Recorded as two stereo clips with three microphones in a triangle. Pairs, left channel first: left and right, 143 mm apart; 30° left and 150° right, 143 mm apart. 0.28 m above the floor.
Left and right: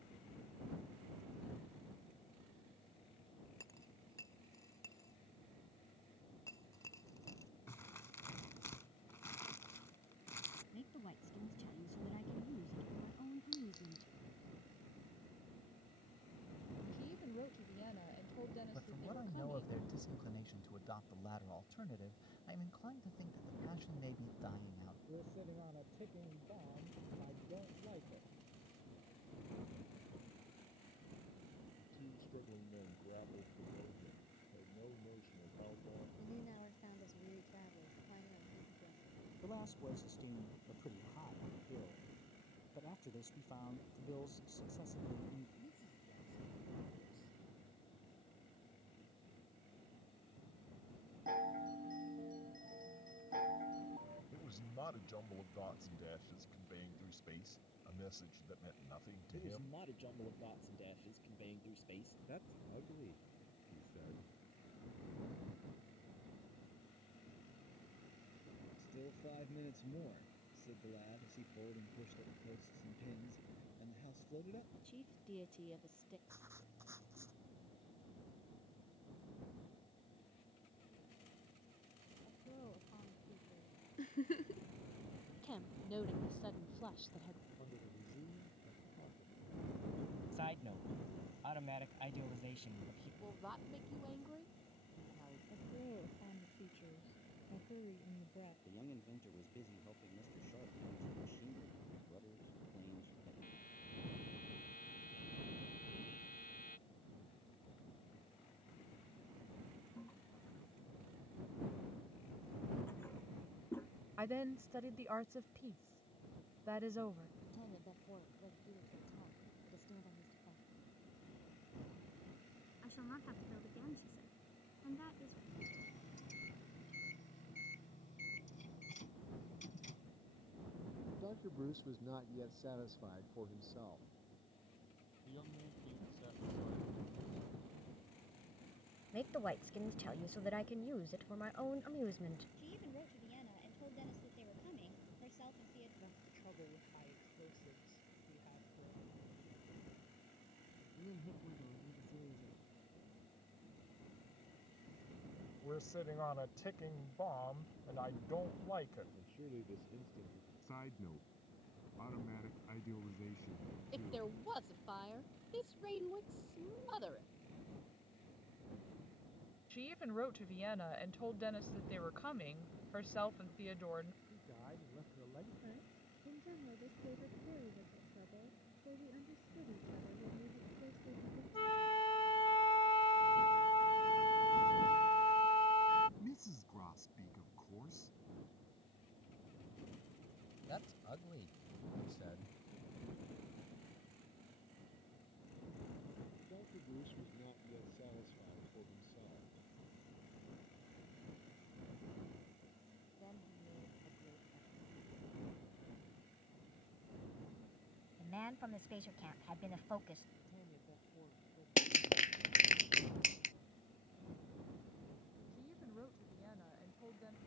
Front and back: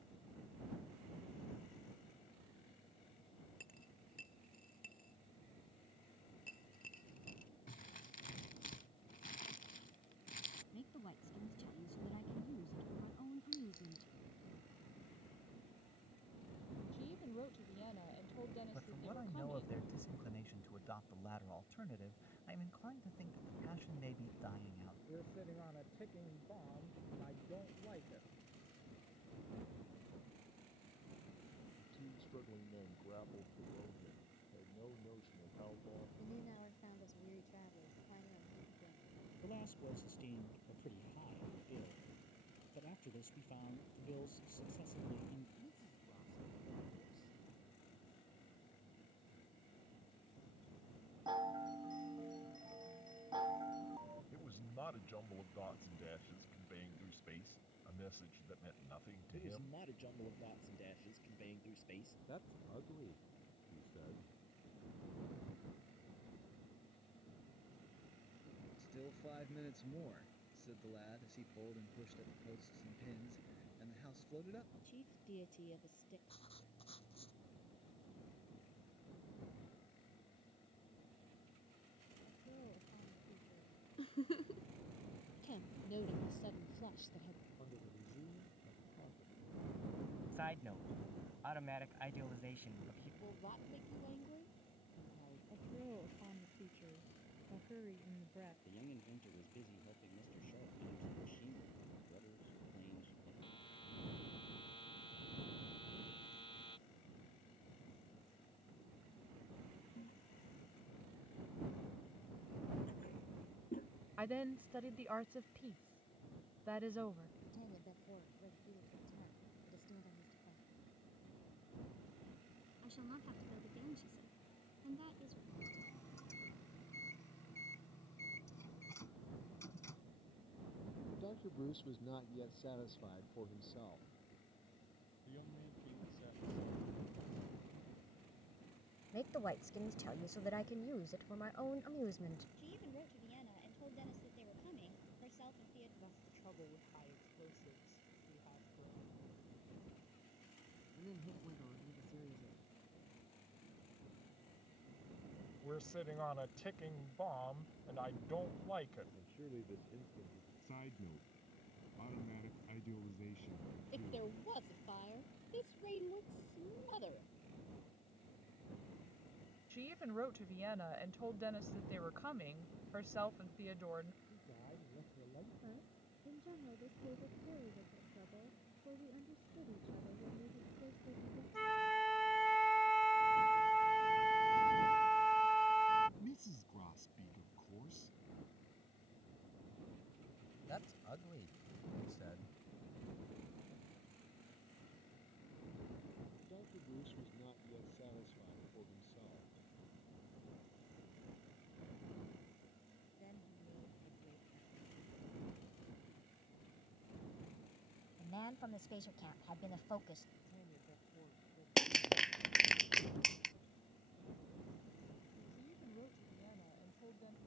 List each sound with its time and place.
3.6 s a dropped coin: 25° left
7.7 s crumpling: 20° left
10.7 s a woman speaking: 65° left
13.5 s a clink: 30° left
16.9 s a woman speaking: 70° left
18.7 s a man speaking: 85° left
25.1 s a man speaking: 50° right
31.8 s a man speaking: 80° left
36.2 s a woman speaking: 60° left
39.4 s a man speaking: 25° left
45.6 s a man speaking: 95° left
51.3 s a chime: 90° right
54.3 s a man speaking: 90° left
59.3 s a man speaking: 50° left
62.3 s a man speaking: 85° left
68.8 s a man speaking: 115° left
74.7 s a woman speaking: 10° left
76.3 s writing: 15° right
82.2 s a woman speaking: 40° left
84.0 s a giggle: 75° left
85.4 s a woman speaking: 10° left
87.6 s a man speaking: 65° left
90.3 s a man speaking: 80° right
93.2 s a woman speaking: straight ahead
95.5 s a woman speaking: 135° left
98.7 s a man speaking: 20° left
103.4 s a buzzer: 85° left
110.0 s a toilet flushing: 15° left
114.2 s a woman speaking: 100° right
117.4 s a woman speaking: 45° left
122.8 s a woman speaking: 165° left
125.5 s a microwave: 95° left
131.1 s a man speaking: 25° right
135.2 s a man speaking: 40° left
139.1 s a woman speaking: 30° left
142.6 s a woman speaking: 60° left
146.0 s a woman speaking: 70° left
151.0 s a man speaking: 125° left
155.6 s a man speaking: 105° left
159.1 s a man speaking: 75° right
160.6 s a man speaking: 25° left
163.9 s a woman speaking: straight ahead
169.7 s a woman speaking: 160° left
174.2 s a man speaking: straight ahead
175.6 s a woman speaking: 100° right
181.5 s a flute: 120° left
186.2 s a man speaking: 25° left
190.7 s a man speaking: 75° left
196.4 s a man speaking: 70° left
203.2 s a woman speaking: 30° left
208.2 s a woman speaking: 15° right
210.3 s a woman speaking: 55° left
211.8 s crushing: 115° left
215.5 s a woman speaking: 5° right